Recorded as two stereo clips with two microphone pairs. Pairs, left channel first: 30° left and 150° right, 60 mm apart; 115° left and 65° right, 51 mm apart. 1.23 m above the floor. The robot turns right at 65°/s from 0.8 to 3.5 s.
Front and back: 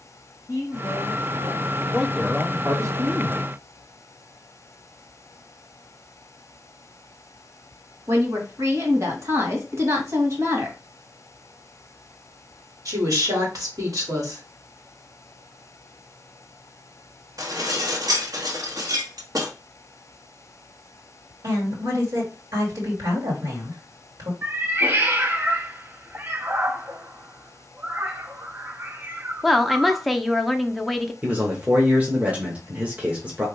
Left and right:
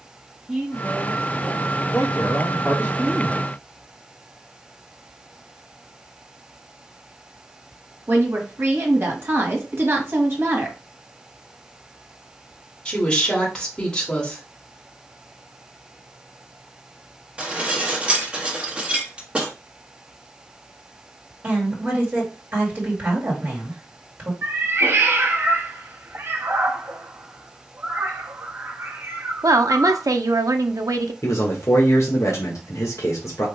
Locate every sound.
0.5 s a woman speaking: 10° left, 2.0 m; by 1.8 s 75° left, 2.0 m
1.9 s a man speaking: 115° left, 1.4 m; by 3.5 s 145° right, 1.4 m
8.1 s a woman speaking: 110° right, 1.8 m
12.8 s a woman speaking: 175° right, 2.5 m
17.4 s dishes clattering: 135° right, 1.2 m
21.4 s a woman speaking: 130° right, 2.0 m
24.4 s a cat meowing: 100° right, 0.8 m
29.4 s a woman speaking: 60° right, 0.6 m
31.2 s a man speaking: 140° left, 1.3 m